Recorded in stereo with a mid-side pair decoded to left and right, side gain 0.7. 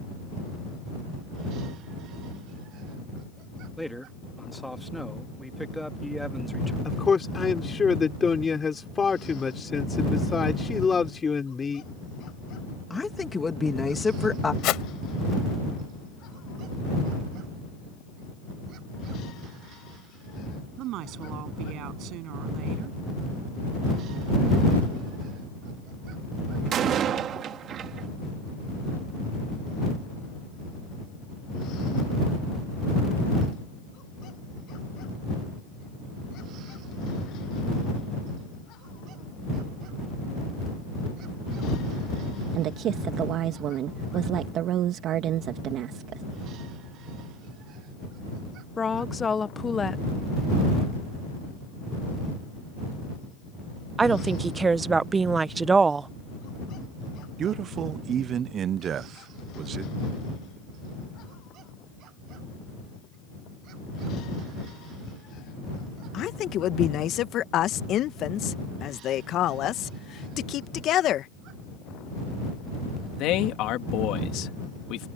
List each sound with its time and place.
3.8 s a man speaking: straight ahead
6.8 s a man speaking: 20° left
12.9 s a woman speaking: 15° left
14.6 s a whoosh: 60° left
20.8 s a woman speaking: 55° right
26.6 s a door slam: 45° right
42.5 s a woman speaking: 50° right
48.8 s a woman speaking: 20° left
54.0 s a woman speaking: 20° right
57.4 s a man speaking: 40° right
66.1 s a woman speaking: 45° left
73.1 s a man speaking: 60° left